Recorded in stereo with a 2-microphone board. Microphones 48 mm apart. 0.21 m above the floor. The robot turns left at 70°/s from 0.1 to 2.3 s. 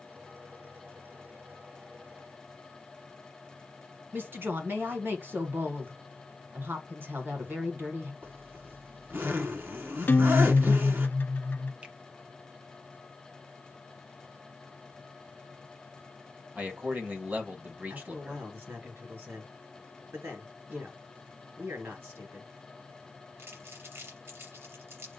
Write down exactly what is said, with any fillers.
Mister John, may I make so bold? And Hopkins held out a very dirty... I accordingly leveled the breech After looker. After a while, the snapping turtle said, but then, you know, we are not stupid.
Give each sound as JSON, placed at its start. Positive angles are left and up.
{"t": 4.1, "sound": "a woman speaking", "side_deg": -45, "distance_m": 1.6}
{"t": 8.2, "sound": "a zipper", "side_deg": -50, "distance_m": 1.5}
{"t": 10.1, "sound": "a guitar", "side_deg": 40, "distance_m": 0.7}
{"t": 11.8, "sound": "a finger snap", "side_deg": -25, "distance_m": 1.0}
{"t": 16.6, "sound": "a man speaking", "side_deg": -35, "distance_m": 1.3}
{"t": 17.9, "sound": "a man speaking", "side_deg": -65, "distance_m": 3.0}
{"t": 23.4, "sound": "crumpling", "side_deg": -60, "distance_m": 3.5}